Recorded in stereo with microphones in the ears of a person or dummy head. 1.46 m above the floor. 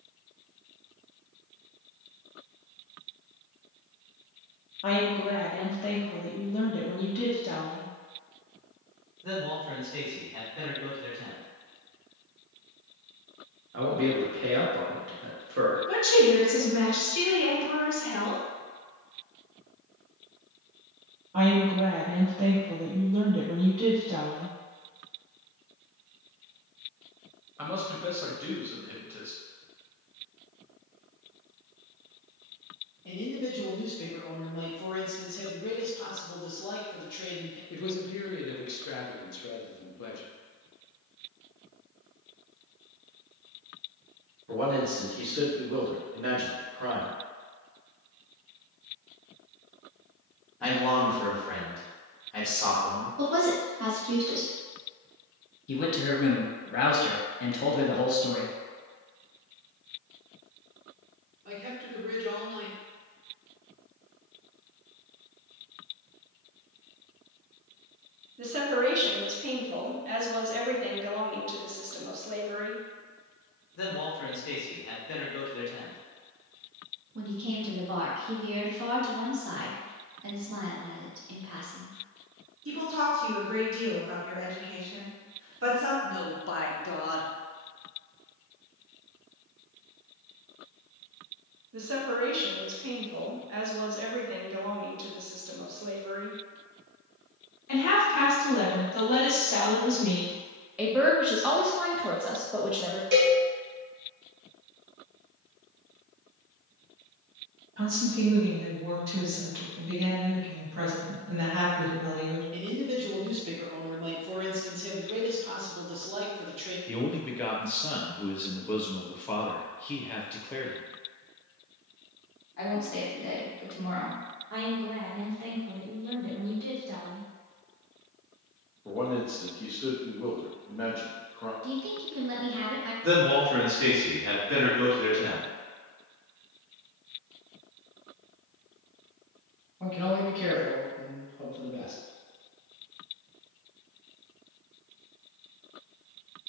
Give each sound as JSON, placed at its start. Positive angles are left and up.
{"t": 4.8, "sound": "a woman speaking", "side_deg": 35, "distance_m": 0.7}
{"t": 9.2, "sound": "a man speaking", "side_deg": -15, "distance_m": 0.8}
{"t": 13.7, "sound": "a man speaking", "side_deg": -65, "distance_m": 0.6}
{"t": 15.9, "sound": "a woman speaking", "side_deg": 75, "distance_m": 1.2}
{"t": 21.3, "sound": "a woman speaking", "side_deg": -45, "distance_m": 0.9}
{"t": 27.6, "sound": "a man speaking", "side_deg": -10, "distance_m": 0.8}
{"t": 33.0, "sound": "a man speaking", "side_deg": 25, "distance_m": 0.6}
{"t": 37.7, "sound": "a man speaking", "side_deg": 75, "distance_m": 0.7}
{"t": 44.5, "sound": "a man speaking", "side_deg": -80, "distance_m": 1.4}
{"t": 50.6, "sound": "a man speaking", "side_deg": 5, "distance_m": 1.1}
{"t": 53.2, "sound": "a woman speaking", "side_deg": -85, "distance_m": 0.9}
{"t": 55.7, "sound": "a man speaking", "side_deg": 65, "distance_m": 0.7}
{"t": 61.5, "sound": "a man speaking", "side_deg": -45, "distance_m": 1.1}
{"t": 68.4, "sound": "a woman speaking", "side_deg": -45, "distance_m": 0.7}
{"t": 73.8, "sound": "a man speaking", "side_deg": 65, "distance_m": 0.7}
{"t": 77.2, "sound": "a woman speaking", "side_deg": -75, "distance_m": 0.7}
{"t": 82.7, "sound": "a woman speaking", "side_deg": -70, "distance_m": 1.3}
{"t": 86.0, "sound": "a woman speaking", "side_deg": 70, "distance_m": 0.6}
{"t": 91.7, "sound": "a woman speaking", "side_deg": -80, "distance_m": 0.6}
{"t": 97.7, "sound": "a woman speaking", "side_deg": 45, "distance_m": 1.1}
{"t": 100.8, "sound": "a woman speaking", "side_deg": -5, "distance_m": 0.5}
{"t": 103.1, "sound": "a cowbell", "side_deg": -55, "distance_m": 0.8}
{"t": 107.8, "sound": "a woman speaking", "side_deg": -65, "distance_m": 1.2}
{"t": 112.5, "sound": "a man speaking", "side_deg": -35, "distance_m": 0.7}
{"t": 116.9, "sound": "a man speaking", "side_deg": 10, "distance_m": 0.5}
{"t": 122.6, "sound": "a woman speaking", "side_deg": 60, "distance_m": 0.8}
{"t": 124.5, "sound": "a woman speaking", "side_deg": -60, "distance_m": 0.9}
{"t": 128.8, "sound": "a man speaking", "side_deg": 5, "distance_m": 0.6}
{"t": 131.6, "sound": "a woman speaking", "side_deg": -70, "distance_m": 0.6}
{"t": 133.0, "sound": "a man speaking", "side_deg": -70, "distance_m": 1.0}
{"t": 139.8, "sound": "a man speaking", "side_deg": 5, "distance_m": 1.4}